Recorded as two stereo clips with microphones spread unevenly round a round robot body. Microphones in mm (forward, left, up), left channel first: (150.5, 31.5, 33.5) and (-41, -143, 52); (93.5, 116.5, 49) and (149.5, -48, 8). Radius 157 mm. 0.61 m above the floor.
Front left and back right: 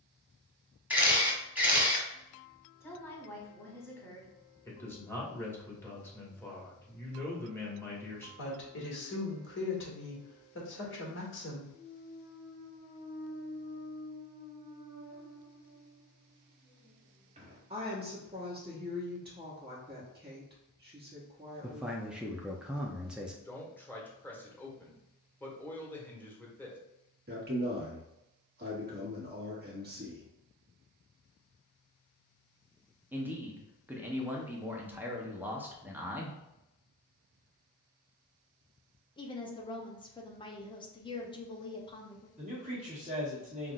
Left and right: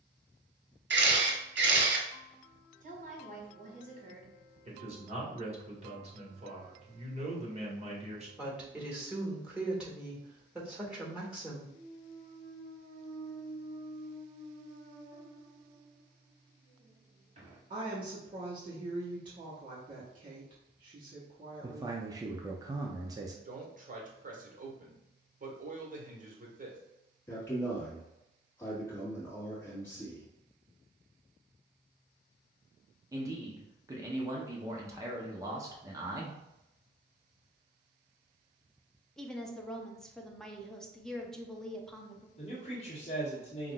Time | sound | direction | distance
0.9 | a camera shutter | 55° right | 1.4 m
2.8 | a woman speaking | 35° right | 2 m
4.7 | a man speaking | 35° right | 1.8 m
8.4 | a woman speaking | 10° left | 2 m
11.7 | a clunk | 75° right | 1.2 m
17.7 | a woman speaking | 70° right | 1.2 m
21.6 | a man speaking | 45° right | 0.7 m
23.4 | a man speaking | 40° right | 1.5 m
27.3 | a man speaking | 160° right | 1.4 m
33.1 | a man speaking | 55° right | 1.0 m
39.2 | a woman speaking | straight ahead | 0.8 m
42.4 | a man speaking | 170° left | 1.4 m